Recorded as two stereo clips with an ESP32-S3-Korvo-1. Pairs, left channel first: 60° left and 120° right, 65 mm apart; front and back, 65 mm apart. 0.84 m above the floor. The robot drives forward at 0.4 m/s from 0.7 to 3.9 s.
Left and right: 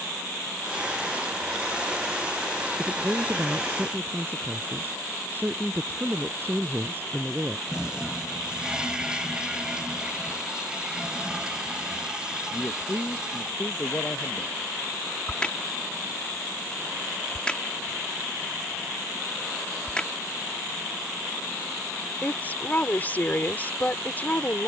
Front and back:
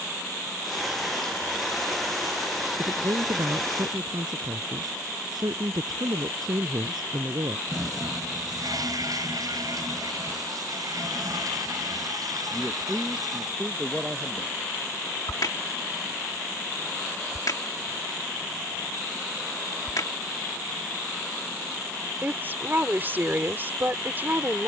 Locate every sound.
2.8 s a man speaking: straight behind
7.7 s a toilet flushing: 165° left
12.5 s a man speaking: 110° left
15.3 s a crack: 10° right
22.2 s a woman speaking: 120° left